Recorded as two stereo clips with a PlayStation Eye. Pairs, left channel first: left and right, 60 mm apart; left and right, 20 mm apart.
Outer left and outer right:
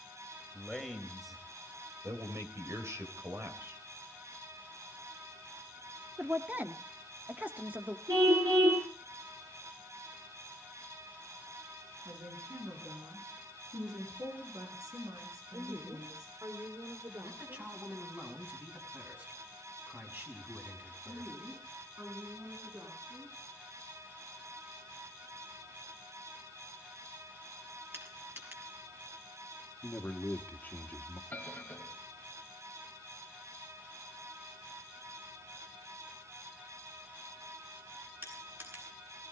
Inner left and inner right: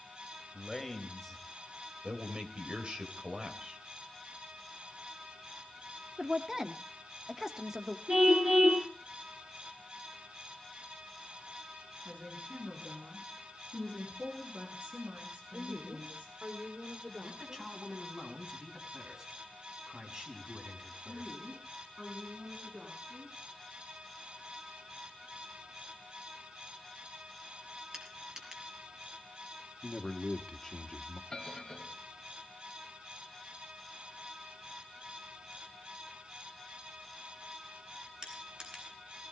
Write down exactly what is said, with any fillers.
Lanes. That will make the airship collapse. But what then? The customs of the... As a camel god, he was imported by the Semites and the Boys. Are you one of the dogs? Let the charwoman alone to be the first, cried she who had entered first. You? Are you one of the doctors? He never lived to change his mind.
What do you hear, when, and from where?
0.5 s a man speaking: centre (ahead or behind), 3 m
2.0 s a man speaking: 50° right (ahead or behind), 3.5 m
6.2 s a woman speaking: 30° right (ahead or behind), 1.8 m
8.1 s a car horn: 80° right, 6 m
12.1 s a woman speaking: 85° right, 8.5 m
15.5 s a woman speaking: 70° right (ahead or behind), 1.8 m
17.2 s a man speaking: 35° right (ahead or behind), 6 m
21.1 s a woman speaking: 35° right (ahead or behind), 6 m
27.9 s crushing: 40° right (ahead or behind), 6 m
29.8 s a man speaking: 35° left (ahead or behind), 1.7 m
31.3 s a bell: 30° left (ahead or behind), 1.9 m
38.2 s crushing: 35° right (ahead or behind), 9 m